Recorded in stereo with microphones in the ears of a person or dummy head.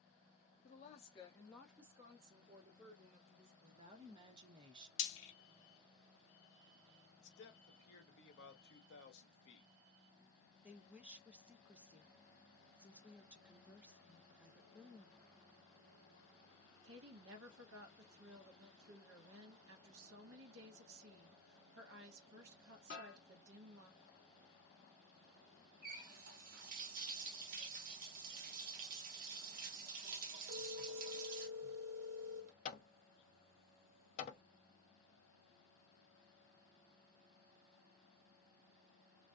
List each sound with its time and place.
0.6 s a woman speaking: 35° left (ahead or behind), 0.6 m; by 3.5 s 40° right (ahead or behind), 1.2 m
3.6 s a woman speaking: 25° right (ahead or behind), 0.8 m
5.0 s frying: 75° left (ahead or behind), 0.8 m
7.2 s a man speaking: 60° left (ahead or behind), 1.0 m
10.6 s a woman speaking: 10° right (ahead or behind), 0.5 m
16.8 s a woman speaking: 70° right (ahead or behind), 0.8 m
22.9 s a snare drum: 55° left (ahead or behind), 1.4 m
25.8 s a running tap: 50° right (ahead or behind), 1.0 m
30.5 s a phone ringing: 45° right (ahead or behind), 1.3 m
32.6 s hammering: 40° left (ahead or behind), 0.5 m